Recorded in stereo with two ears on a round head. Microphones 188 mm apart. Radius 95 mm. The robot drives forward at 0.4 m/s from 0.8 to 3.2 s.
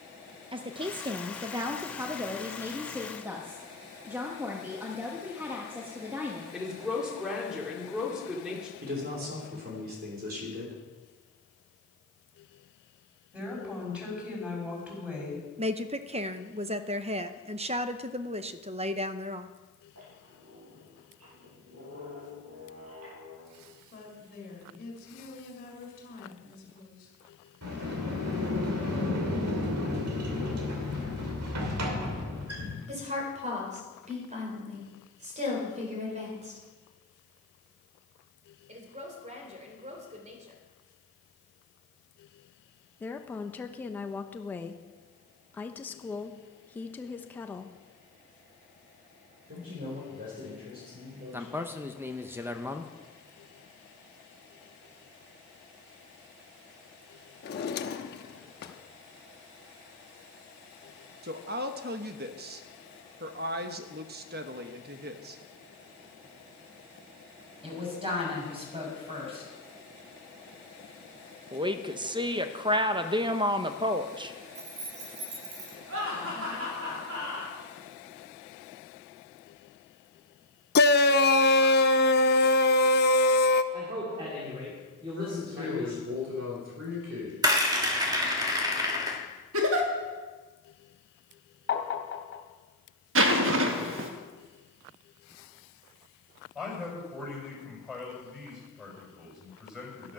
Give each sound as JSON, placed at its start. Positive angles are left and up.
{"t": 0.5, "sound": "a woman speaking", "side_deg": -25, "distance_m": 0.5}
{"t": 6.5, "sound": "a woman speaking", "side_deg": -5, "distance_m": 2.5}
{"t": 8.8, "sound": "a man speaking", "side_deg": -45, "distance_m": 3.5}
{"t": 13.3, "sound": "a woman speaking", "side_deg": -5, "distance_m": 6.0}
{"t": 15.6, "sound": "a woman speaking", "side_deg": -30, "distance_m": 0.6}
{"t": 19.9, "sound": "a squeak", "side_deg": -85, "distance_m": 7.0}
{"t": 23.9, "sound": "a woman speaking", "side_deg": 40, "distance_m": 4.0}
{"t": 27.6, "sound": "a sliding door", "side_deg": -80, "distance_m": 2.5}
{"t": 32.9, "sound": "a woman speaking", "side_deg": -35, "distance_m": 4.5}
{"t": 38.7, "sound": "a woman speaking", "side_deg": -35, "distance_m": 3.0}
{"t": 43.0, "sound": "a woman speaking", "side_deg": 10, "distance_m": 0.8}
{"t": 49.5, "sound": "a man speaking", "side_deg": -45, "distance_m": 4.0}
{"t": 51.3, "sound": "a man speaking", "side_deg": -10, "distance_m": 0.7}
{"t": 57.4, "sound": "a drawer", "side_deg": 45, "distance_m": 1.0}
{"t": 61.2, "sound": "a woman speaking", "side_deg": -45, "distance_m": 1.0}
{"t": 67.6, "sound": "a woman speaking", "side_deg": -30, "distance_m": 6.5}
{"t": 71.5, "sound": "a woman speaking", "side_deg": -25, "distance_m": 0.8}
{"t": 74.5, "sound": "keys jangling", "side_deg": -50, "distance_m": 2.5}
{"t": 75.9, "sound": "laughter", "side_deg": -70, "distance_m": 3.0}
{"t": 80.8, "sound": "a shout", "side_deg": 50, "distance_m": 0.8}
{"t": 83.7, "sound": "a man speaking", "side_deg": -25, "distance_m": 2.5}
{"t": 85.2, "sound": "a man speaking", "side_deg": -60, "distance_m": 3.5}
{"t": 87.4, "sound": "a rattle", "side_deg": -20, "distance_m": 2.0}
{"t": 89.5, "sound": "a giggle", "side_deg": -70, "distance_m": 2.0}
{"t": 91.7, "sound": "tapping", "side_deg": 60, "distance_m": 2.0}
{"t": 93.2, "sound": "a zipper", "side_deg": -65, "distance_m": 1.4}
{"t": 96.5, "sound": "a man speaking", "side_deg": -5, "distance_m": 6.0}